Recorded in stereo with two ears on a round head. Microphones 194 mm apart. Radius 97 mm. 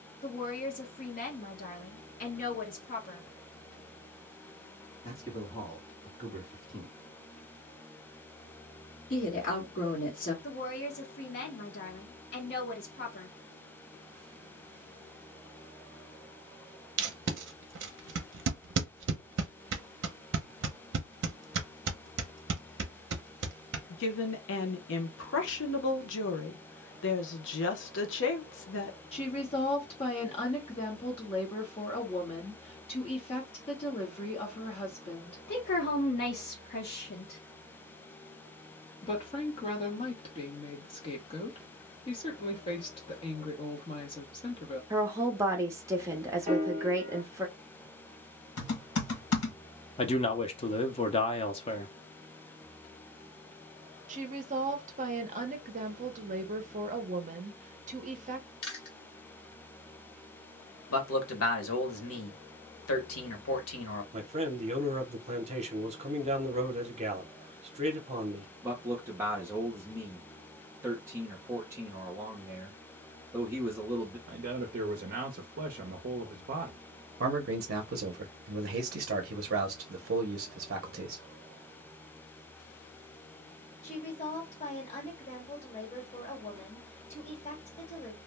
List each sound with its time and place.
0.2 s a woman speaking: 40° left (ahead or behind), 0.8 m
5.0 s a man speaking: 25° left (ahead or behind), 1.5 m
9.1 s a woman speaking: 40° left (ahead or behind), 1.3 m
10.4 s a woman speaking: 50° left (ahead or behind), 0.8 m
17.0 s tape being pulled: 55° right (ahead or behind), 0.6 m
23.9 s a woman speaking: 60° left (ahead or behind), 0.6 m
29.1 s a woman speaking: 30° left (ahead or behind), 1.2 m
35.5 s a woman speaking: 50° left (ahead or behind), 0.8 m
39.0 s a woman speaking: 25° left (ahead or behind), 0.8 m
44.9 s a woman speaking: 15° right (ahead or behind), 0.7 m
46.5 s a piano: 35° right (ahead or behind), 0.9 m
48.6 s typing on a keyboard: 75° left (ahead or behind), 1.4 m
50.0 s a man speaking: 25° left (ahead or behind), 0.5 m
54.1 s a woman speaking: 35° right (ahead or behind), 0.6 m
58.6 s chewing: 70° left (ahead or behind), 1.3 m
60.9 s a man speaking: 70° left (ahead or behind), 1.1 m
64.1 s a man speaking: 30° right (ahead or behind), 0.8 m
68.6 s a man speaking: 10° right (ahead or behind), 0.6 m
74.3 s a man speaking: 40° right (ahead or behind), 0.6 m
77.2 s a man speaking: 50° right (ahead or behind), 0.6 m
83.8 s a woman speaking: 30° left (ahead or behind), 1.5 m